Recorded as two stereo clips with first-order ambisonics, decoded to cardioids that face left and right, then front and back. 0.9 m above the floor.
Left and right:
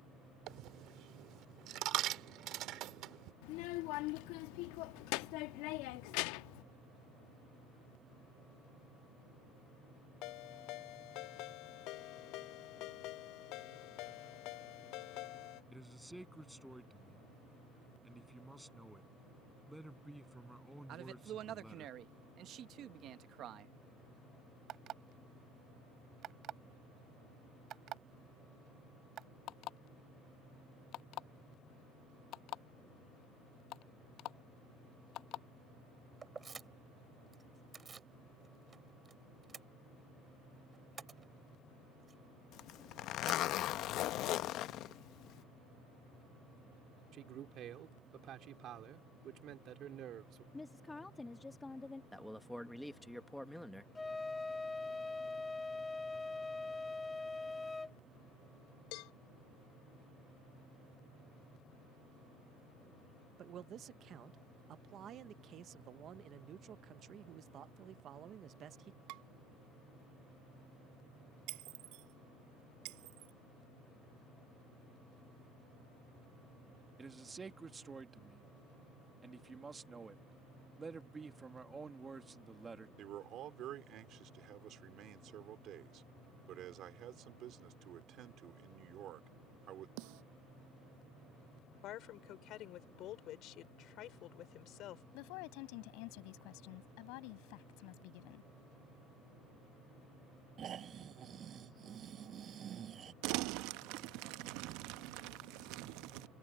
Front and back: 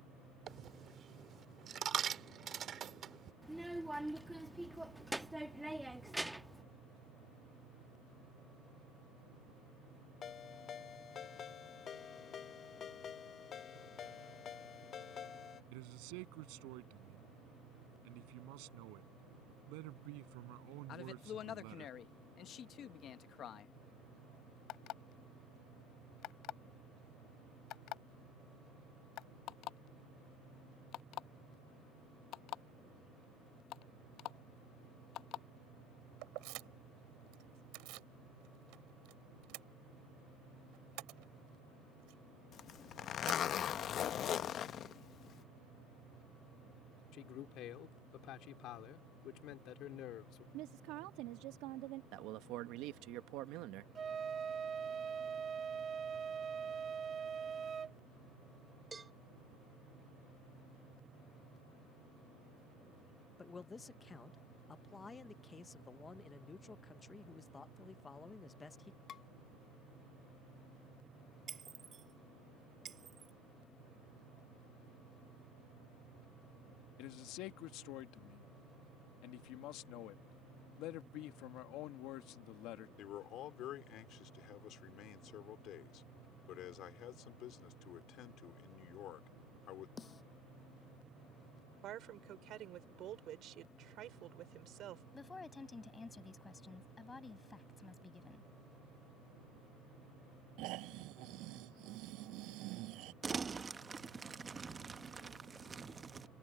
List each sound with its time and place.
0.5 s a dropped coin: 125° right
3.4 s a child speaking: 95° left
10.2 s a ringtone: 60° left
15.7 s a man speaking: 175° right
20.9 s a man speaking: 50° right
24.7 s an alarm clock: 40° right
29.5 s an alarm clock: 45° left
36.2 s keys jangling: 160° right
42.5 s a zipper: 50° left
47.1 s a man speaking: 40° right
50.5 s a woman speaking: 170° left
52.1 s a man speaking: straight behind
54.0 s a flute: 160° left
58.9 s a cowbell: 105° left
63.4 s a man speaking: 65° right
69.1 s dishes clattering: 60° right
71.5 s breaking glass: 115° right
77.0 s a man speaking: 20° right
83.0 s a man speaking: 45° right
90.0 s a snare drum: 70° right
91.8 s a woman speaking: 135° left
95.1 s a woman speaking: 75° left
100.6 s snoring: 150° right
103.2 s crumpling: 105° right